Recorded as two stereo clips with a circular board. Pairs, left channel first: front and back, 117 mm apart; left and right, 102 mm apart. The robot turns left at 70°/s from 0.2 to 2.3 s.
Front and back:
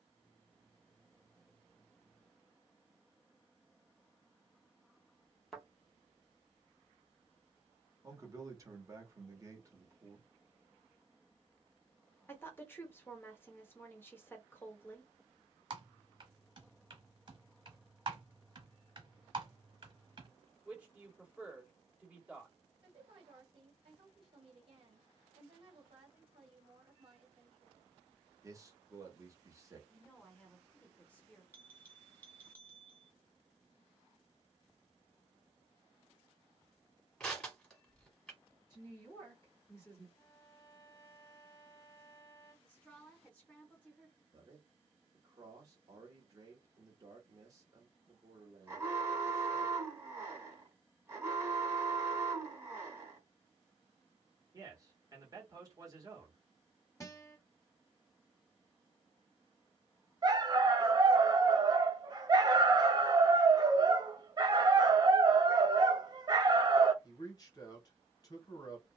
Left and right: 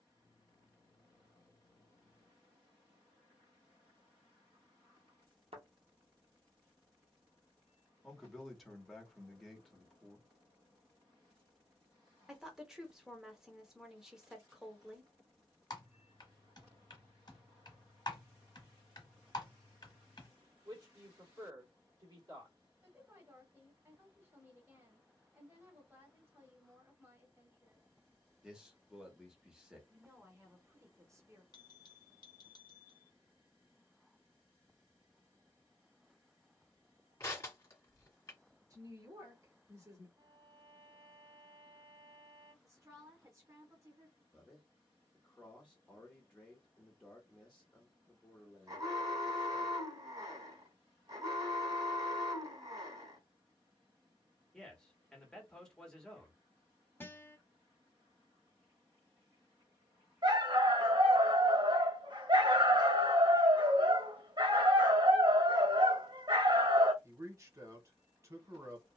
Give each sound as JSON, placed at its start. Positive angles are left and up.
{"t": 5.5, "sound": "a thud", "azimuth_deg": -90, "distance_m": 1.0}
{"t": 8.0, "sound": "a man speaking", "azimuth_deg": 180, "distance_m": 0.9}
{"t": 12.3, "sound": "a woman speaking", "azimuth_deg": -15, "distance_m": 0.8}
{"t": 15.7, "sound": "typing on a keyboard", "azimuth_deg": 135, "distance_m": 0.9}
{"t": 20.6, "sound": "a man speaking", "azimuth_deg": -105, "distance_m": 1.8}
{"t": 22.8, "sound": "a woman speaking", "azimuth_deg": -150, "distance_m": 1.3}
{"t": 28.4, "sound": "a man speaking", "azimuth_deg": -170, "distance_m": 0.9}
{"t": 29.9, "sound": "a woman speaking", "azimuth_deg": -70, "distance_m": 1.0}
{"t": 31.5, "sound": "a bell", "azimuth_deg": 70, "distance_m": 0.9}
{"t": 37.2, "sound": "crushing", "azimuth_deg": 75, "distance_m": 1.6}
{"t": 38.7, "sound": "a woman speaking", "azimuth_deg": -55, "distance_m": 1.7}
{"t": 40.2, "sound": "a violin", "azimuth_deg": -65, "distance_m": 1.6}
{"t": 42.6, "sound": "a woman speaking", "azimuth_deg": -70, "distance_m": 0.9}
{"t": 44.3, "sound": "a man speaking", "azimuth_deg": 165, "distance_m": 1.0}
{"t": 48.7, "sound": "an alarm", "azimuth_deg": -120, "distance_m": 2.5}
{"t": 54.5, "sound": "a man speaking", "azimuth_deg": 165, "distance_m": 1.2}
{"t": 57.0, "sound": "a guitar", "azimuth_deg": 35, "distance_m": 0.8}
{"t": 60.2, "sound": "a dog barking", "azimuth_deg": -130, "distance_m": 0.6}
{"t": 67.0, "sound": "a man speaking", "azimuth_deg": -40, "distance_m": 1.0}